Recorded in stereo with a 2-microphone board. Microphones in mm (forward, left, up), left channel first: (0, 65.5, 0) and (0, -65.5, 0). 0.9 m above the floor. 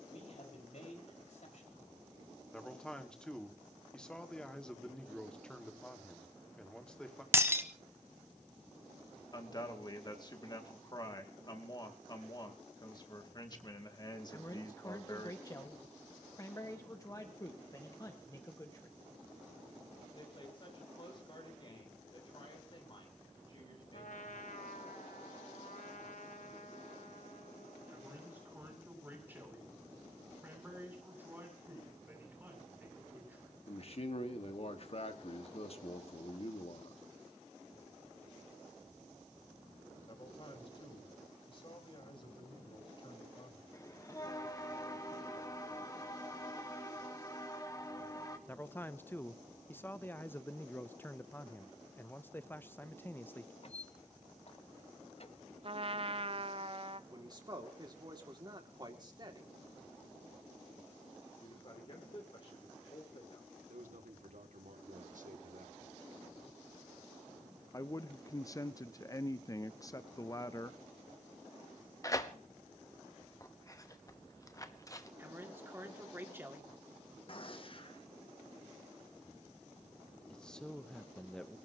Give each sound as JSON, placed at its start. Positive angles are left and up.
{"t": 0.1, "sound": "a man speaking", "side_deg": 55, "distance_m": 5.5}
{"t": 2.5, "sound": "a man speaking", "side_deg": 5, "distance_m": 1.9}
{"t": 7.3, "sound": "breaking glass", "side_deg": -20, "distance_m": 1.4}
{"t": 9.3, "sound": "a man speaking", "side_deg": 35, "distance_m": 2.0}
{"t": 14.3, "sound": "a man speaking", "side_deg": 25, "distance_m": 1.5}
{"t": 20.1, "sound": "a woman speaking", "side_deg": 40, "distance_m": 7.0}
{"t": 23.9, "sound": "a trumpet", "side_deg": 80, "distance_m": 1.7}
{"t": 27.9, "sound": "a man speaking", "side_deg": -15, "distance_m": 7.5}
{"t": 33.7, "sound": "a man speaking", "side_deg": 50, "distance_m": 1.7}
{"t": 40.1, "sound": "a man speaking", "side_deg": 40, "distance_m": 4.5}
{"t": 43.7, "sound": "a bell", "side_deg": 25, "distance_m": 1.8}
{"t": 48.5, "sound": "a man speaking", "side_deg": 15, "distance_m": 0.6}
{"t": 53.6, "sound": "a squeak", "side_deg": 50, "distance_m": 1.0}
{"t": 55.6, "sound": "a trumpet", "side_deg": -45, "distance_m": 0.6}
{"t": 57.1, "sound": "a man speaking", "side_deg": -35, "distance_m": 2.5}
{"t": 61.4, "sound": "a man speaking", "side_deg": 45, "distance_m": 2.5}
{"t": 63.7, "sound": "a man speaking", "side_deg": -80, "distance_m": 2.5}
{"t": 67.7, "sound": "a man speaking", "side_deg": 25, "distance_m": 0.5}
{"t": 72.0, "sound": "tearing paper", "side_deg": 25, "distance_m": 1.1}
{"t": 75.2, "sound": "a man speaking", "side_deg": -15, "distance_m": 2.5}
{"t": 77.3, "sound": "a gunshot", "side_deg": 45, "distance_m": 1.0}
{"t": 80.3, "sound": "a man speaking", "side_deg": 5, "distance_m": 0.7}